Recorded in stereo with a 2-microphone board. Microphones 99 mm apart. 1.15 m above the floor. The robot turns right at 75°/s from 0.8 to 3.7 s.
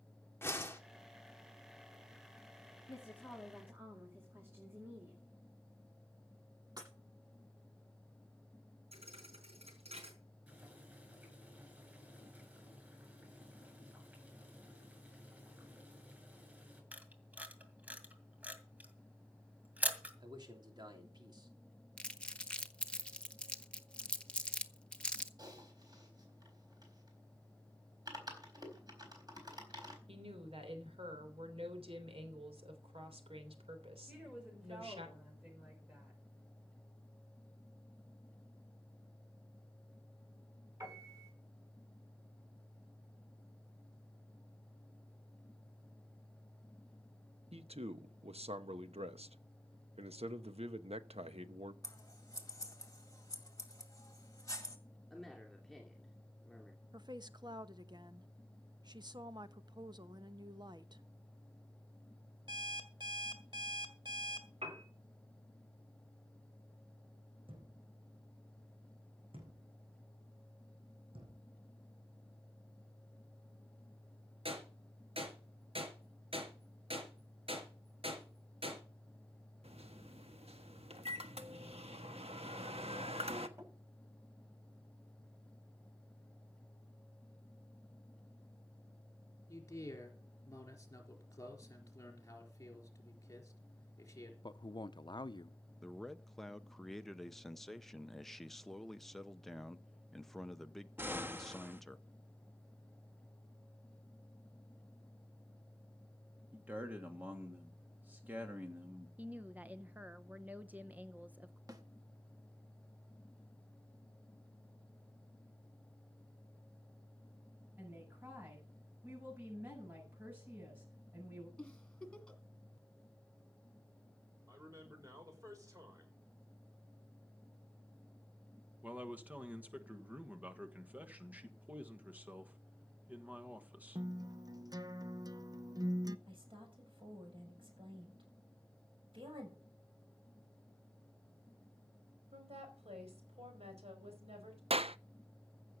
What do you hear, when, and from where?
0.4 s a whoosh: 25° left (ahead or behind), 1.7 m
2.9 s a woman speaking: 140° left, 2.5 m; by 5.2 s 155° right, 2.5 m
6.8 s breaking glass: 40° right (ahead or behind), 9 m
8.9 s a thud: 80° right, 4.5 m
10.5 s boiling: 15° right (ahead or behind), 8 m
16.9 s a camera shutter: 15° right (ahead or behind), 2 m
20.2 s a man speaking: 45° right (ahead or behind), 3 m
22.0 s crumpling: 10° left (ahead or behind), 1.0 m
25.4 s typing on a keyboard: 40° right (ahead or behind), 4 m
30.1 s a woman speaking: 70° right (ahead or behind), 3.5 m
34.1 s a woman speaking: 15° right (ahead or behind), 5.5 m
40.8 s a piano: 35° right (ahead or behind), 9 m
47.5 s a man speaking: 80° right, 1.0 m
51.8 s scissors: 35° left (ahead or behind), 2 m
55.1 s a woman speaking: centre (ahead or behind), 2.5 m
56.9 s a woman speaking: 45° right (ahead or behind), 0.9 m
62.5 s an alarm clock: 45° right (ahead or behind), 1.9 m
64.6 s a piano: 75° right (ahead or behind), 2.5 m
67.5 s a thud: 60° right (ahead or behind), 4.5 m
74.5 s a gunshot: 65° right (ahead or behind), 3.5 m
79.6 s a microwave: 80° right, 1.3 m
83.6 s tapping: 30° right (ahead or behind), 8.5 m
89.5 s a man speaking: 30° left (ahead or behind), 4 m
94.4 s a man speaking: 45° left (ahead or behind), 0.6 m
95.8 s a man speaking: 5° left (ahead or behind), 0.7 m
101.0 s an explosion: 20° right (ahead or behind), 1.1 m
106.5 s a man speaking: 20° right (ahead or behind), 1.5 m
109.2 s a woman speaking: 15° right (ahead or behind), 0.6 m
111.7 s a snare drum: 35° right (ahead or behind), 1.4 m
117.8 s a woman speaking: 20° right (ahead or behind), 6.5 m
121.6 s a giggle: 10° left (ahead or behind), 1.8 m
124.5 s a man speaking: 35° right (ahead or behind), 4.5 m
128.8 s a man speaking: 15° right (ahead or behind), 1.4 m
133.9 s a guitar: 40° right (ahead or behind), 0.5 m
136.3 s a woman speaking: 55° right (ahead or behind), 7 m
142.3 s a woman speaking: 85° right, 4.5 m
144.7 s a clap: 70° right (ahead or behind), 0.5 m